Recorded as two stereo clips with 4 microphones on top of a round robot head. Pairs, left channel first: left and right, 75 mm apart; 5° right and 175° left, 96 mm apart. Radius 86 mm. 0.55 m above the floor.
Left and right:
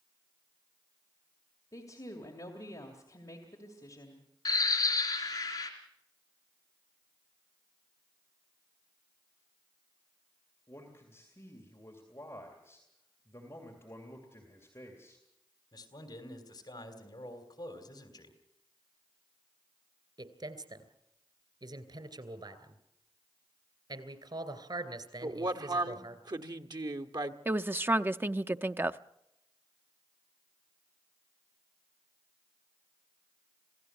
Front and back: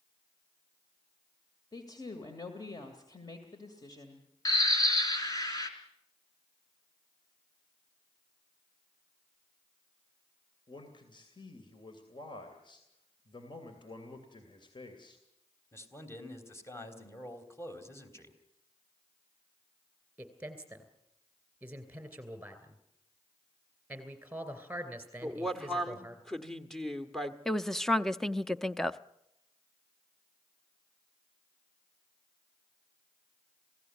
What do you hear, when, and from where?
1.7 s a woman speaking: 45° left, 2.5 m
4.5 s a bird: 50° left, 3 m
10.7 s a man speaking: 30° left, 3 m
15.7 s a man speaking: 60° left, 3.5 m
20.2 s a man speaking: 110° right, 3 m
25.2 s a woman speaking: 90° right, 1.4 m
27.4 s a woman speaking: 85° right, 0.6 m